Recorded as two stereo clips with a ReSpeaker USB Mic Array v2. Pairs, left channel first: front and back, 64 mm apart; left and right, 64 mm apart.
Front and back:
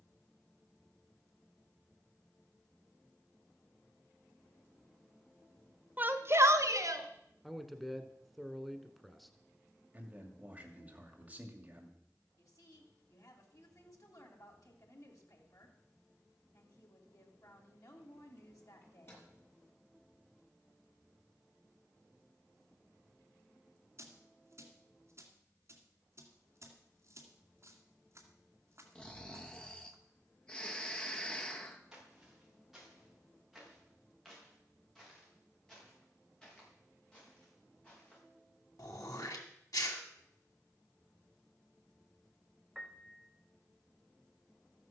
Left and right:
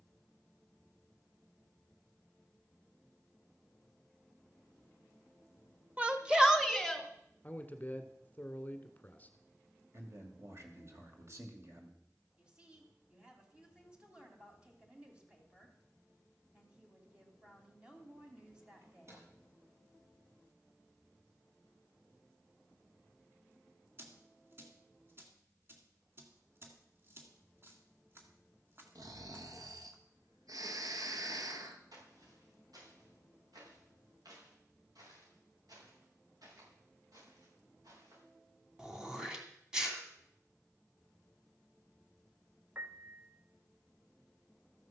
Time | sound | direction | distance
6.0 | a shout | 135° right | 1.2 m
7.4 | a man speaking | 90° left | 1.2 m
9.9 | a man speaking | 120° right | 2.5 m
12.4 | a woman speaking | 15° right | 3 m
18.8 | a microwave | 50° right | 7.5 m
24.0 | a dropped coin | 140° right | 2 m
28.9 | snoring | 75° right | 1.3 m
31.9 | footsteps | 100° right | 5 m
38.8 | throat clearing | 10° right | 2.5 m
42.8 | a piano | 95° right | 0.8 m